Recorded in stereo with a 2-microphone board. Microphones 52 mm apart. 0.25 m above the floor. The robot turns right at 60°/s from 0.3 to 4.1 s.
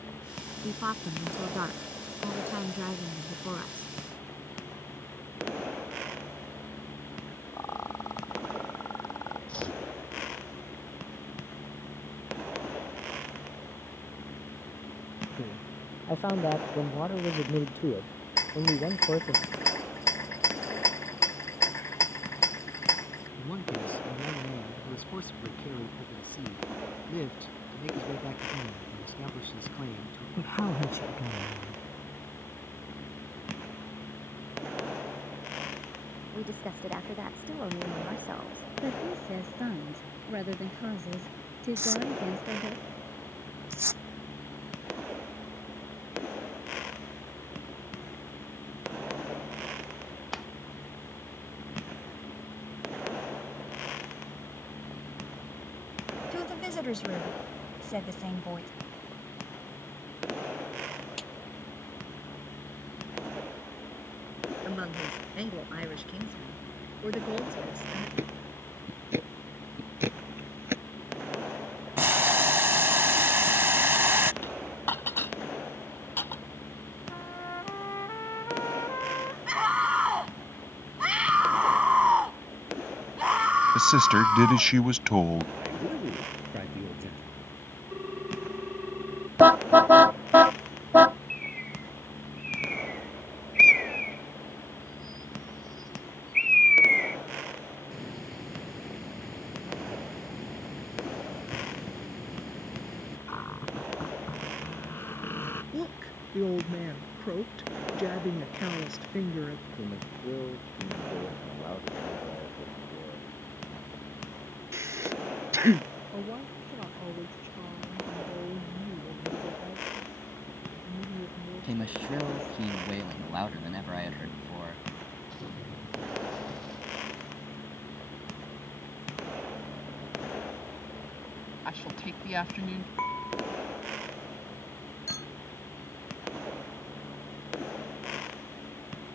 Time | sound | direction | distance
0.6 | a woman speaking | 160° right | ?
7.6 | a rattle | 80° left | ?
9.5 | chopping | 25° left (ahead or behind) | ?
15.4 | a man speaking | 45° left (ahead or behind) | ?
18.4 | a rattle | 70° left (ahead or behind) | ?
23.4 | a man speaking | 35° left (ahead or behind) | ?
30.4 | a man speaking | 55° left (ahead or behind) | ?
36.3 | a woman speaking | 35° right (ahead or behind) | ?
38.8 | a woman speaking | 70° right (ahead or behind) | ?
41.8 | tearing paper | 50° right (ahead or behind) | ?
50.3 | a splash | centre (ahead or behind) | ?
56.3 | a woman speaking | 10° left (ahead or behind) | ?
61.2 | a clap | centre (ahead or behind) | ?
64.7 | a woman speaking | 20° right (ahead or behind) | ?
68.2 | ticking | 55° right (ahead or behind) | ?
72.0 | boiling | 50° right (ahead or behind) | ?
74.4 | dishes clattering | 45° left (ahead or behind) | ?
77.1 | a trumpet | 80° left | ?
79.5 | a scream | 25° right (ahead or behind) | ?
83.8 | a man speaking | 15° right (ahead or behind) | ?
85.6 | a man speaking | 60° right (ahead or behind) | ?
87.9 | a ringtone | 20° right (ahead or behind) | ?
89.4 | a car horn | 40° right (ahead or behind) | ?
91.3 | a bird | 10° left (ahead or behind) | ?
97.9 | a hiss | centre (ahead or behind) | ?
103.3 | a cupboard door | 50° left (ahead or behind) | ?
105.7 | a woman speaking | 5° right (ahead or behind) | ?
109.7 | a man speaking | 35° left (ahead or behind) | ?
114.7 | breathing | 65° right (ahead or behind) | ?
116.1 | a woman speaking | 60° right (ahead or behind) | ?
121.6 | a man speaking | 30° right (ahead or behind) | ?
125.2 | an explosion | 10° left (ahead or behind) | ?
131.7 | a woman speaking | 25° left (ahead or behind) | ?
133.0 | dishes clattering | 45° left (ahead or behind) | ?
135.1 | a clink | 80° left | ?